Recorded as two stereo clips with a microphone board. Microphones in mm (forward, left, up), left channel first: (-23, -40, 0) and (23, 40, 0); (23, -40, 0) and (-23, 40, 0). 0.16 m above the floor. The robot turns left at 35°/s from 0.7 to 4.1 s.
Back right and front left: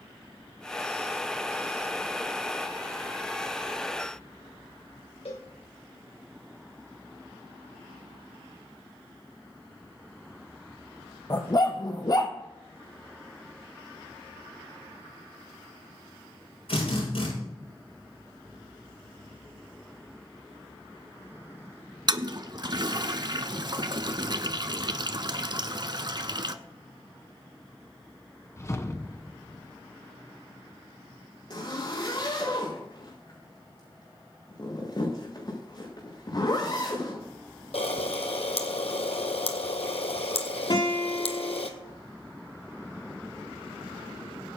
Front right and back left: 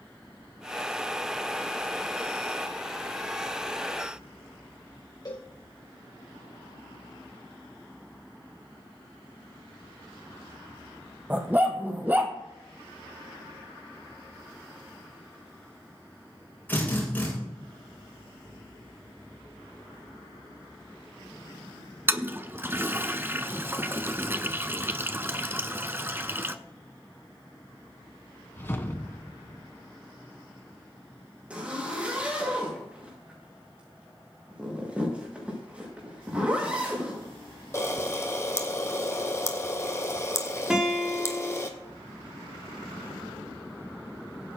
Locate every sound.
5.2 s a cowbell: 110° right, 2.5 m
11.3 s a dog barking: 170° right, 1.8 m
16.7 s a drill: 135° right, 8.5 m
22.1 s a toilet flushing: 60° left, 0.7 m
28.6 s a whoosh: 100° right, 1.1 m
31.5 s a zipper: 165° right, 5.5 m
37.7 s a camera shutter: 120° right, 1.4 m
40.7 s a guitar: 155° right, 7 m